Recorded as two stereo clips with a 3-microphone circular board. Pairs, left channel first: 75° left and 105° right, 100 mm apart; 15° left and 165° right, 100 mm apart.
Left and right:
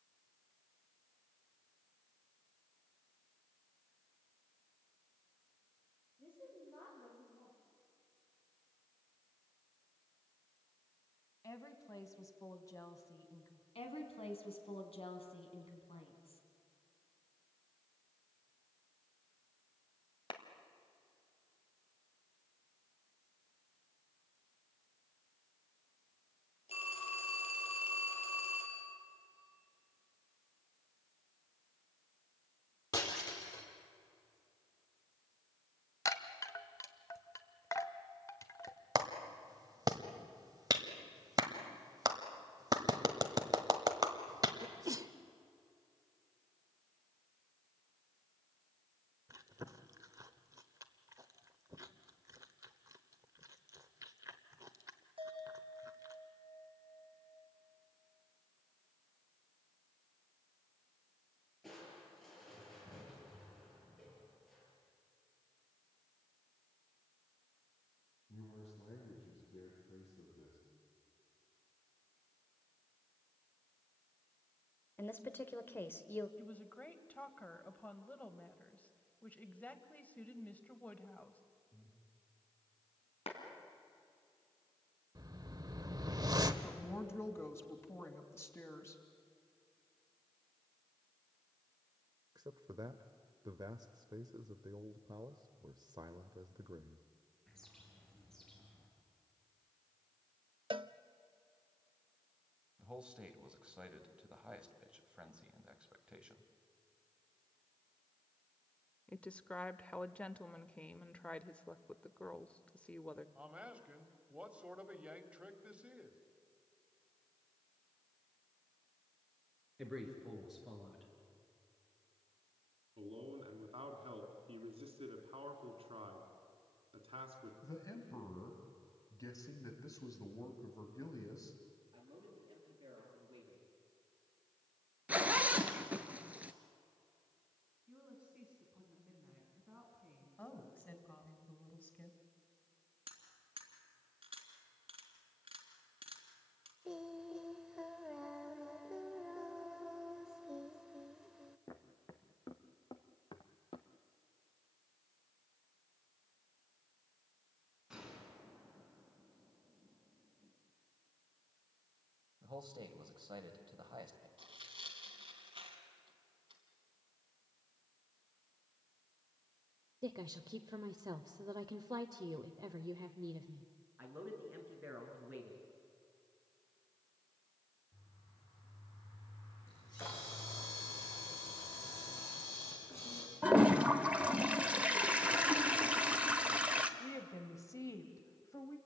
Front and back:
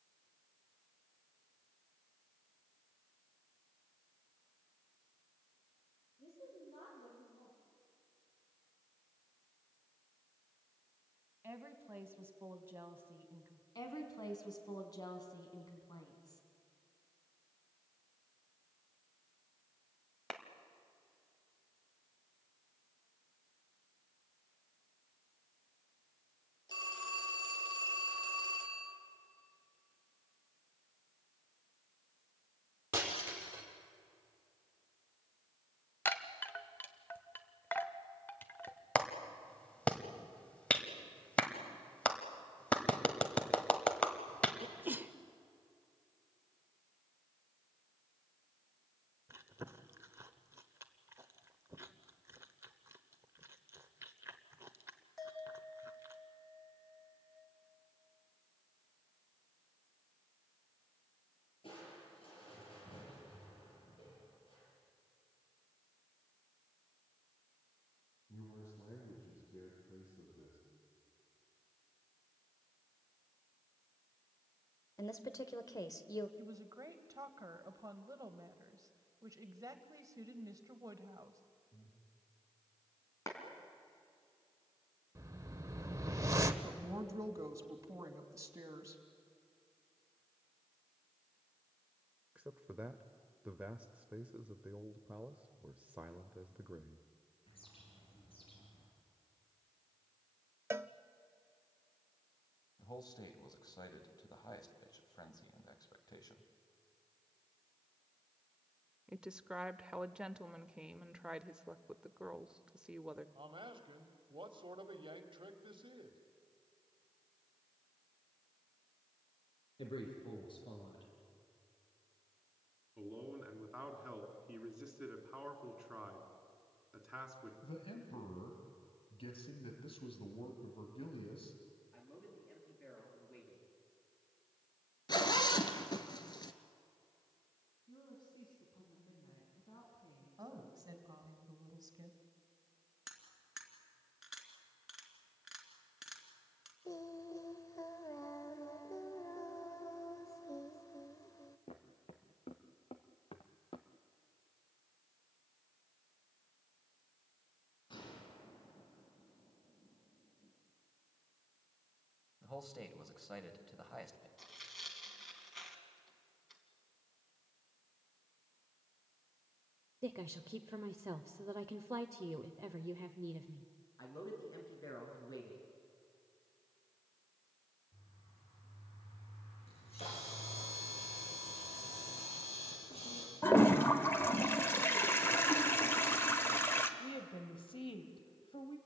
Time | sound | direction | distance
6.2 | a woman speaking | 5° left | 9 m
11.4 | a woman speaking | 130° left | 2.5 m
13.8 | a woman speaking | 65° left | 3.5 m
20.3 | a clap | 100° left | 1.8 m
26.7 | a phone ringing | 60° left | 4.5 m
32.9 | breaking glass | 125° left | 5.5 m
36.0 | a chime | 65° left | 1.2 m
39.0 | a clap | 60° right | 1.6 m
44.6 | a sneeze | 110° right | 1.0 m
49.3 | chewing | 130° right | 1.1 m
55.2 | a bell | 75° right | 3.5 m
61.6 | crushing | 15° right | 9 m
68.3 | a man speaking | 60° left | 8.5 m
75.0 | a woman speaking | 25° left | 1.5 m
76.4 | a woman speaking | 145° left | 1.9 m
81.7 | breathing | 5° right | 7 m
83.3 | a clap | 70° left | 4 m
85.2 | a whoosh | 125° right | 1.2 m
86.6 | a woman speaking | 135° left | 2.5 m
92.3 | a man speaking | 100° right | 0.9 m
97.5 | a bird | 10° right | 5.5 m
100.7 | a cowbell | 105° right | 0.6 m
102.8 | a man speaking | 25° right | 2.5 m
109.1 | a woman speaking | 130° left | 0.9 m
113.3 | a man speaking | straight behind | 2.0 m
119.8 | a man speaking | 20° right | 5 m
123.0 | a man speaking | 80° right | 3.5 m
127.6 | a man speaking | 25° left | 2.5 m
131.9 | a man speaking | 60° right | 8 m
135.1 | a zipper | 30° right | 1.4 m
137.9 | a woman speaking | 25° right | 4.5 m
140.4 | a woman speaking | 145° left | 3.5 m
143.1 | cutlery clinking | 80° right | 3.5 m
146.8 | singing | 25° right | 0.9 m
151.7 | footsteps | 15° left | 1.9 m
157.9 | a gunshot | 20° right | 4 m
162.4 | a man speaking | 75° right | 2.5 m
164.4 | tearing paper | 75° right | 3 m
170.0 | a woman speaking | 125° right | 1.0 m
174.0 | a man speaking | 35° right | 5 m
177.9 | a bird | 30° left | 9.5 m
179.7 | a camera shutter | 10° left | 6.5 m
183.4 | a toilet flushing | 35° right | 1.3 m
187.0 | a woman speaking | 20° left | 2.5 m